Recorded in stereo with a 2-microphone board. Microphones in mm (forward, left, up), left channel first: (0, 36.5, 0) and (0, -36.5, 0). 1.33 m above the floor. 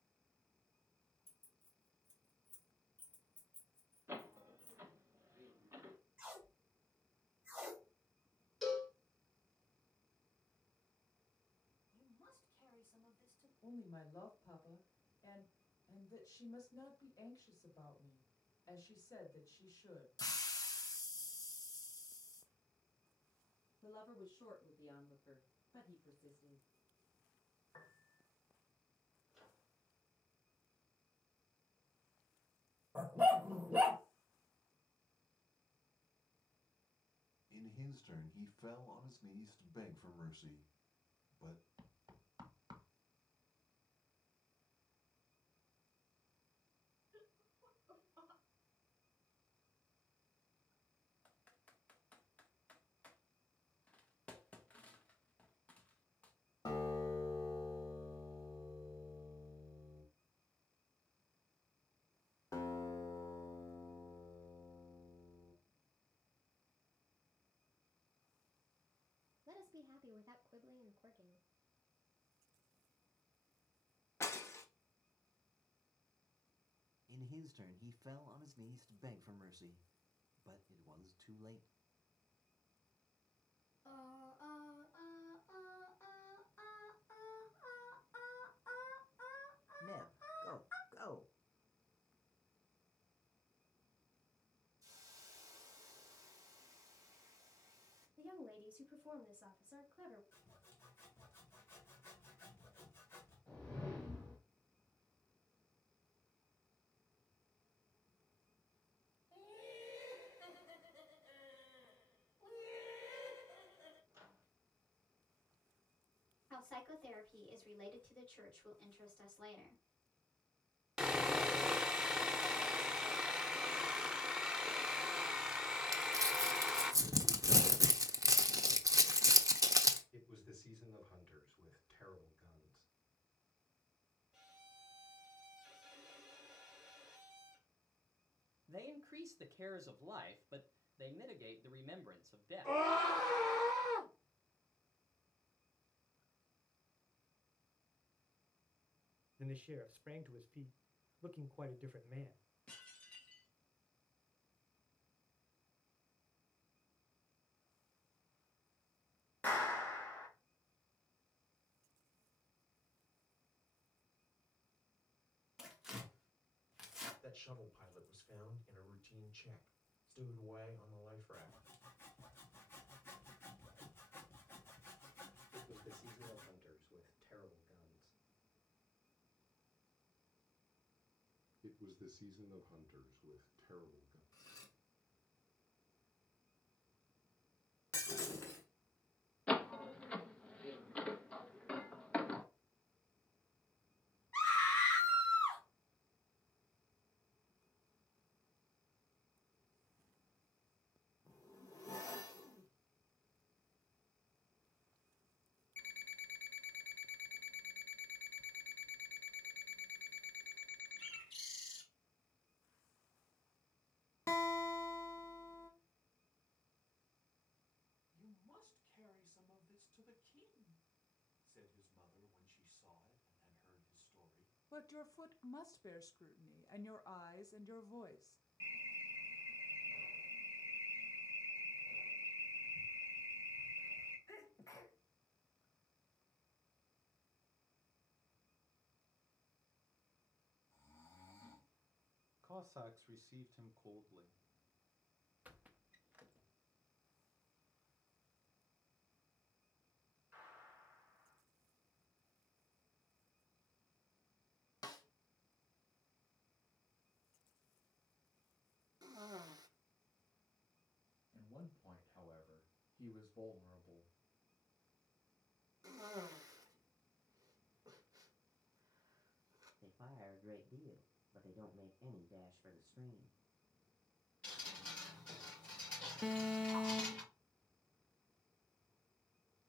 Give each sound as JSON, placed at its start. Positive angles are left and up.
{"t": 1.3, "sound": "keys jangling", "side_deg": 40, "distance_m": 3.0}
{"t": 4.1, "sound": "a door slam", "side_deg": -35, "distance_m": 1.1}
{"t": 6.2, "sound": "tape being pulled", "side_deg": -20, "distance_m": 1.2}
{"t": 8.6, "sound": "a cowbell", "side_deg": 5, "distance_m": 3.5}
{"t": 11.9, "sound": "a man speaking", "side_deg": 30, "distance_m": 3.5}
{"t": 13.6, "sound": "a woman speaking", "side_deg": 55, "distance_m": 2.5}
{"t": 20.2, "sound": "a hiss", "side_deg": 60, "distance_m": 0.9}
{"t": 23.8, "sound": "a woman speaking", "side_deg": 75, "distance_m": 1.8}
{"t": 27.7, "sound": "a piano", "side_deg": 70, "distance_m": 1.1}
{"t": 29.3, "sound": "a microwave", "side_deg": 0, "distance_m": 2.5}
{"t": 33.0, "sound": "a dog barking", "side_deg": -20, "distance_m": 1.1}
{"t": 37.5, "sound": "a man speaking", "side_deg": 65, "distance_m": 1.3}
{"t": 41.8, "sound": "knocking", "side_deg": -75, "distance_m": 0.9}
{"t": 47.1, "sound": "laughter", "side_deg": -25, "distance_m": 3.0}
{"t": 51.2, "sound": "typing on a keyboard", "side_deg": 20, "distance_m": 0.9}
{"t": 56.6, "sound": "a guitar", "side_deg": 65, "distance_m": 1.9}
{"t": 62.5, "sound": "a guitar", "side_deg": 45, "distance_m": 1.3}
{"t": 69.5, "sound": "a woman speaking", "side_deg": -55, "distance_m": 0.6}
{"t": 74.2, "sound": "breaking glass", "side_deg": 40, "distance_m": 0.8}
{"t": 77.1, "sound": "a man speaking", "side_deg": -55, "distance_m": 0.7}
{"t": 83.8, "sound": "singing", "side_deg": 35, "distance_m": 1.6}
{"t": 89.8, "sound": "a man speaking", "side_deg": 35, "distance_m": 0.5}
{"t": 94.8, "sound": "a hiss", "side_deg": -50, "distance_m": 1.1}
{"t": 98.2, "sound": "a woman speaking", "side_deg": -20, "distance_m": 2.0}
{"t": 100.3, "sound": "sawing", "side_deg": 30, "distance_m": 1.8}
{"t": 103.5, "sound": "a whoosh", "side_deg": 20, "distance_m": 2.0}
{"t": 109.3, "sound": "laughter", "side_deg": 40, "distance_m": 3.0}
{"t": 114.1, "sound": "a microwave", "side_deg": -35, "distance_m": 1.8}
{"t": 116.5, "sound": "a woman speaking", "side_deg": 15, "distance_m": 4.0}
{"t": 121.0, "sound": "sawing", "side_deg": -10, "distance_m": 0.7}
{"t": 125.9, "sound": "crumpling", "side_deg": -50, "distance_m": 0.6}
{"t": 130.1, "sound": "a man speaking", "side_deg": 15, "distance_m": 4.0}
{"t": 134.3, "sound": "a violin", "side_deg": -10, "distance_m": 1.5}
{"t": 138.7, "sound": "a man speaking", "side_deg": -45, "distance_m": 0.9}
{"t": 142.6, "sound": "a scream", "side_deg": 10, "distance_m": 3.5}
{"t": 149.4, "sound": "a man speaking", "side_deg": -20, "distance_m": 0.7}
{"t": 152.7, "sound": "dishes clattering", "side_deg": 15, "distance_m": 1.3}
{"t": 159.4, "sound": "a clap", "side_deg": 25, "distance_m": 1.9}
{"t": 165.6, "sound": "tearing paper", "side_deg": -5, "distance_m": 1.3}
{"t": 167.2, "sound": "a man speaking", "side_deg": 15, "distance_m": 3.5}
{"t": 171.3, "sound": "sawing", "side_deg": 30, "distance_m": 1.2}
{"t": 175.5, "sound": "a man speaking", "side_deg": 5, "distance_m": 3.5}
{"t": 181.6, "sound": "a man speaking", "side_deg": -70, "distance_m": 0.7}
{"t": 184.3, "sound": "cutlery clinking", "side_deg": 60, "distance_m": 1.1}
{"t": 187.9, "sound": "breaking glass", "side_deg": 40, "distance_m": 1.8}
{"t": 189.5, "sound": "a door slam", "side_deg": 15, "distance_m": 0.7}
{"t": 194.3, "sound": "a scream", "side_deg": 25, "distance_m": 3.5}
{"t": 201.2, "sound": "a zipper", "side_deg": 55, "distance_m": 2.0}
{"t": 205.8, "sound": "an alarm clock", "side_deg": 25, "distance_m": 0.7}
{"t": 211.0, "sound": "a bird", "side_deg": 10, "distance_m": 3.0}
{"t": 214.3, "sound": "a guitar", "side_deg": 35, "distance_m": 0.7}
{"t": 218.1, "sound": "a man speaking", "side_deg": 20, "distance_m": 2.5}
{"t": 224.7, "sound": "a woman speaking", "side_deg": 55, "distance_m": 0.7}
{"t": 228.6, "sound": "an alarm", "side_deg": -50, "distance_m": 1.5}
{"t": 234.3, "sound": "a sneeze", "side_deg": 50, "distance_m": 1.0}
{"t": 240.7, "sound": "snoring", "side_deg": 40, "distance_m": 1.6}
{"t": 242.4, "sound": "a man speaking", "side_deg": -45, "distance_m": 1.0}
{"t": 245.4, "sound": "a squeak", "side_deg": -20, "distance_m": 0.7}
{"t": 250.3, "sound": "a gunshot", "side_deg": -20, "distance_m": 2.5}
{"t": 254.8, "sound": "a snare drum", "side_deg": 65, "distance_m": 0.8}
{"t": 259.0, "sound": "a cough", "side_deg": -65, "distance_m": 0.6}
{"t": 261.3, "sound": "a man speaking", "side_deg": 70, "distance_m": 1.6}
{"t": 265.8, "sound": "a cough", "side_deg": -55, "distance_m": 0.9}
{"t": 269.8, "sound": "a man speaking", "side_deg": -40, "distance_m": 0.9}
{"t": 274.4, "sound": "dripping", "side_deg": 15, "distance_m": 3.0}
{"t": 276.2, "sound": "an alarm", "side_deg": -15, "distance_m": 0.6}